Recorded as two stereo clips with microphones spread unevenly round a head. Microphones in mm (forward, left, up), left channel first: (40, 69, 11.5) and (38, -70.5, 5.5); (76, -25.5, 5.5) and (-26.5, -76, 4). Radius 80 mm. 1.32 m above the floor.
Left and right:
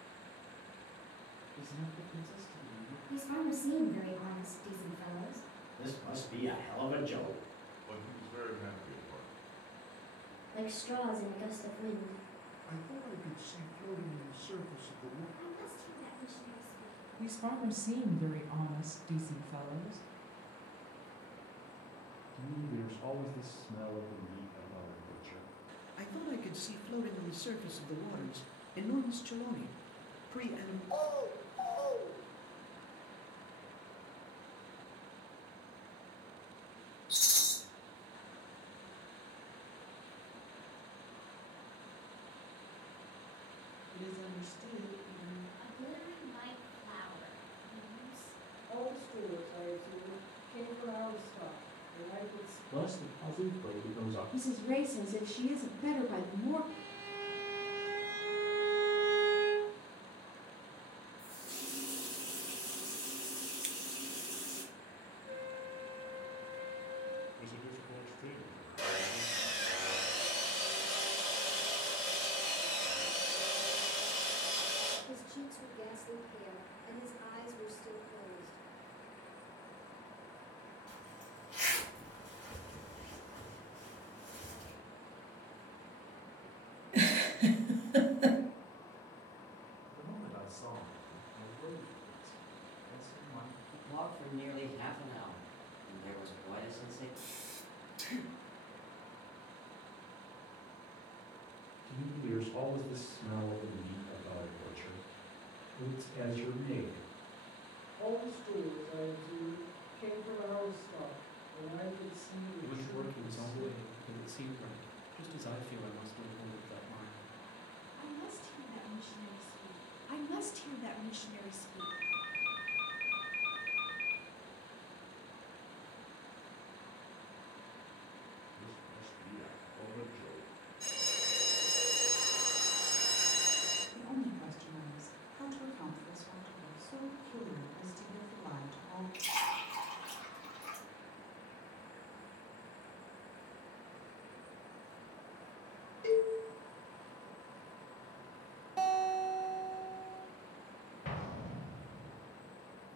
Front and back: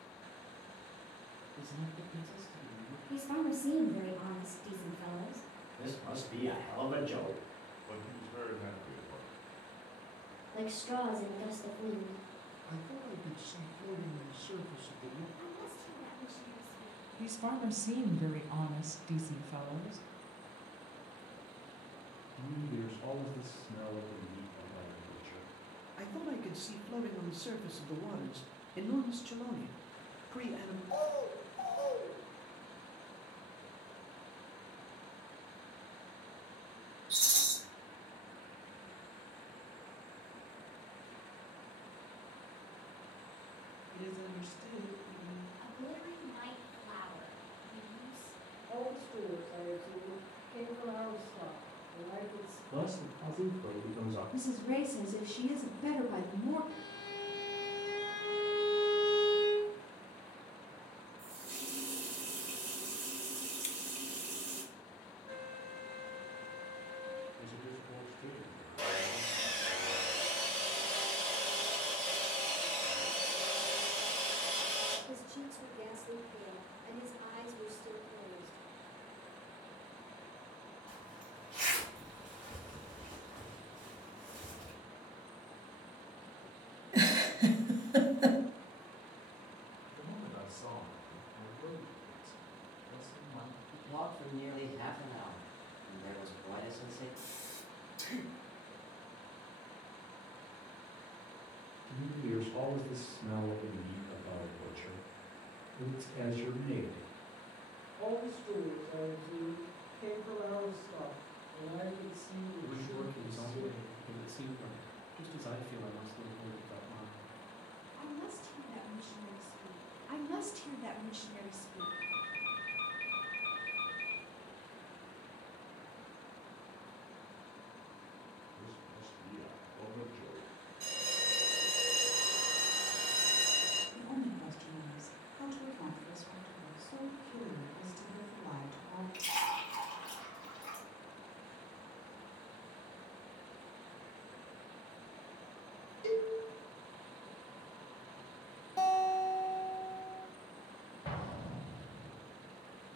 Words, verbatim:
He's not the princess to me. His farmers seem very honest, decent fellows. This must be a hell of a joke. But he was very happy at heart. Like straws in a gust of wind. I thought I could see floating on the surface of the river. I must hear that missionary speak. These farmers seem very honest, decent fellows. To me, there's always the smell of the meat of my butcher. I thought I could see floating on the surface of the waters enormous chelonian, pre-animal. Oh, oh. It is understood even a glittering white flower. Use old stores are to came from our stock. The life is thus the puzzled bow becomes up. Missus Ray says if she isn't better by the more. His cheeks were ghastly pale, and his eyes were still closed. The moment I saw him, I worried a bit. Was he mine? He walked for nearly half an hour, and there was quite a sensation. To me, there's always the smell of the meat about a butcher. It's as you're made. All the stores I do came from our stock, and I could see the bush working somewhere, and it seemed right, just as I feel I must live here without mine. I must hear that missionary speak. I must hear that missionary speak. This must be a hell of a joke. The only question is how to account for a spectacle so peculiar as to give the lie to all.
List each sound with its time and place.
1.6 s a man speaking: 150° left, 0.6 m
3.1 s a woman speaking: 75° left, 1.8 m
5.8 s a man speaking: 125° left, 1.2 m
7.9 s a man speaking: 10° right, 1.6 m
10.5 s a woman speaking: 135° left, 0.9 m
12.7 s a man speaking: 165° left, 0.6 m
15.4 s a woman speaking: 75° left, 0.8 m
17.2 s a woman speaking: 145° right, 0.6 m
22.3 s a man speaking: 35° left, 0.6 m
26.0 s a man speaking: 120° left, 0.6 m
30.9 s a bird: 30° left, 0.5 m
37.1 s a rattle: 130° left, 2.5 m
43.9 s a woman speaking: 20° left, 0.9 m
45.6 s a woman speaking: 30° left, 2.5 m
48.7 s a woman speaking: 135° left, 1.0 m
52.7 s a man speaking: 150° left, 0.7 m
54.3 s a woman speaking: 35° left, 1.8 m
56.7 s a violin: 20° right, 0.5 m
61.2 s a running tap: 155° left, 1.1 m
63.6 s scissors: 5° right, 0.7 m
65.2 s a flute: 105° left, 1.9 m
67.4 s a man speaking: 75° left, 0.6 m
68.8 s sawing: 105° left, 2.5 m
75.1 s a woman speaking: 155° left, 0.6 m
80.9 s a zipper: 110° left, 2 m
86.9 s a giggle: 105° right, 0.7 m
89.9 s a man speaking: 45° left, 1.4 m
93.7 s a man speaking: 40° left, 1.8 m
97.2 s breathing: straight ahead, 1.3 m
101.9 s a man speaking: 140° left, 1.6 m
108.0 s a woman speaking: 130° left, 1.8 m
112.6 s a man speaking: 100° left, 0.7 m
118.0 s a woman speaking: 130° left, 2.5 m
120.1 s a woman speaking: 120° left, 0.6 m
121.8 s a ringtone: straight ahead, 0.7 m
128.6 s a man speaking: 150° left, 2 m
130.8 s a bell: 160° left, 0.9 m
133.9 s a woman speaking: 20° left, 1.6 m
139.1 s a splash: 45° left, 1.7 m
146.0 s a cowbell: 15° left, 1.1 m
148.8 s a guitar: 5° right, 0.7 m
151.1 s an explosion: 70° left, 0.7 m